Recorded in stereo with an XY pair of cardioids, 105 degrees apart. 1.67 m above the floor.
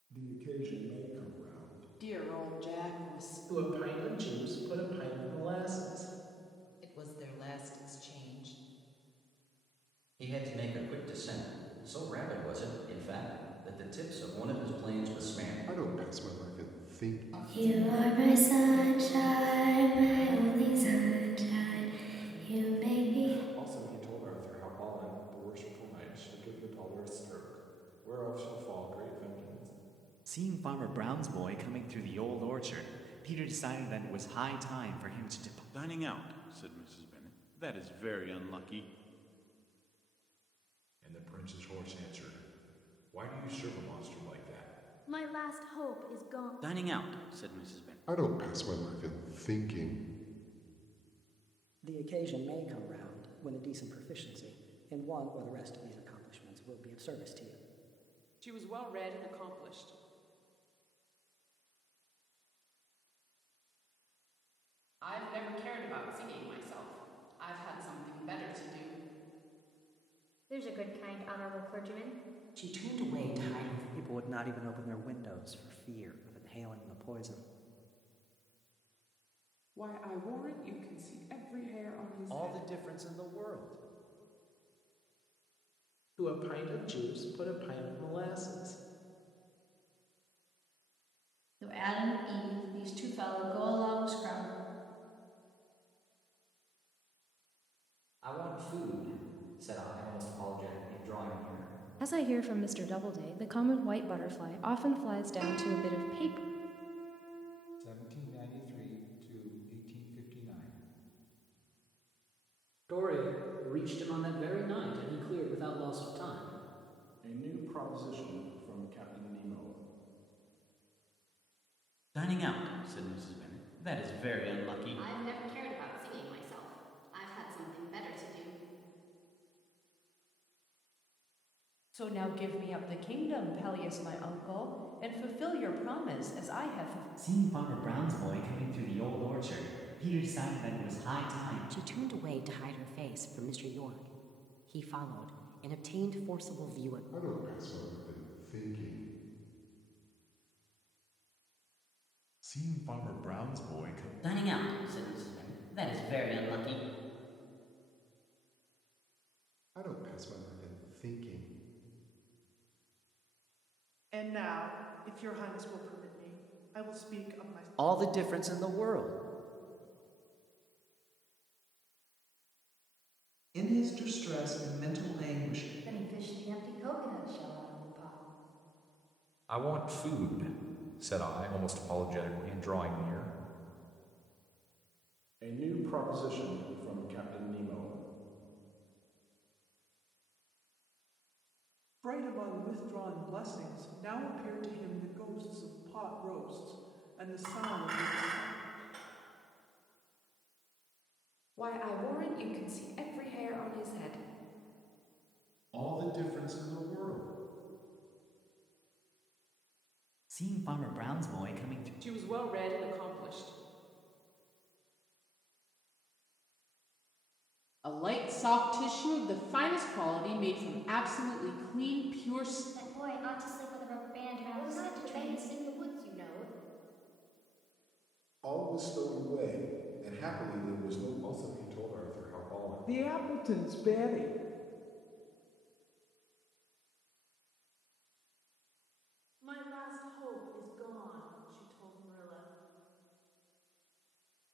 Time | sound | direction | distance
0.1 | a man speaking | 40° right | 1.6 m
2.0 | a woman speaking | 70° left | 0.8 m
3.5 | a woman speaking | 65° right | 2 m
6.8 | a woman speaking | 70° left | 1.3 m
10.2 | a man speaking | 65° right | 2 m
15.7 | a man speaking | 45° right | 1.0 m
17.3 | singing | 40° right | 1.4 m
23.6 | a man speaking | 60° right | 1.7 m
30.3 | a man speaking | 65° right | 0.6 m
35.7 | a man speaking | 5° left | 0.5 m
41.0 | a man speaking | 45° right | 1.2 m
45.1 | a woman speaking | 50° left | 0.6 m
46.6 | a man speaking | 15° right | 0.5 m
48.1 | a man speaking | 15° left | 0.8 m
51.8 | a man speaking | 55° right | 0.7 m
58.4 | a woman speaking | 30° right | 0.8 m
65.0 | a woman speaking | 60° right | 2 m
70.5 | a woman speaking | straight ahead | 0.9 m
72.6 | a woman speaking | 65° right | 1.8 m
74.0 | a man speaking | 5° right | 0.7 m
79.8 | a woman speaking | 25° left | 0.7 m
82.3 | a man speaking | 10° right | 0.9 m
86.2 | a woman speaking | 60° left | 1.0 m
91.6 | a woman speaking | 50° right | 1.9 m
98.2 | a man speaking | 65° right | 1.8 m
102.0 | a woman speaking | 15° right | 0.6 m
105.4 | a piano | 65° right | 1.0 m
107.8 | a man speaking | 50° left | 1.1 m
112.9 | a man speaking | 40° right | 1.0 m
117.2 | a man speaking | 50° right | 1.9 m
122.2 | a man speaking | 15° left | 0.9 m
125.0 | a woman speaking | 55° right | 2 m
131.9 | a woman speaking | 45° left | 1.1 m
137.2 | a man speaking | 45° right | 1.5 m
141.7 | a woman speaking | 65° right | 0.5 m
147.1 | a man speaking | 70° left | 1.2 m
152.4 | a man speaking | 25° left | 0.9 m
154.2 | a man speaking | 55° left | 1.2 m
159.8 | a man speaking | 50° right | 1.3 m
164.1 | a woman speaking | 55° right | 1.1 m
167.8 | a man speaking | 35° right | 0.6 m
173.5 | a woman speaking | 55° right | 2.5 m
175.8 | a woman speaking | 60° right | 2 m
179.5 | a man speaking | 15° right | 0.9 m
185.4 | a man speaking | 60° right | 1.6 m
192.0 | a woman speaking | 60° right | 1.3 m
197.4 | a clink | 65° right | 1.9 m
201.6 | a woman speaking | 65° left | 1.2 m
205.7 | a man speaking | 55° right | 2.5 m
210.3 | a man speaking | 5° left | 1.0 m
212.0 | a woman speaking | 40° right | 1.1 m
217.8 | a woman speaking | 20° left | 0.6 m
222.8 | a woman speaking | 60° right | 2.5 m
224.6 | a woman speaking | 60° right | 1.8 m
228.4 | a man speaking | 65° right | 1.7 m
231.2 | a man speaking | 60° left | 1.1 m
232.9 | a woman speaking | 60° left | 0.5 m
239.4 | a woman speaking | 65° right | 2 m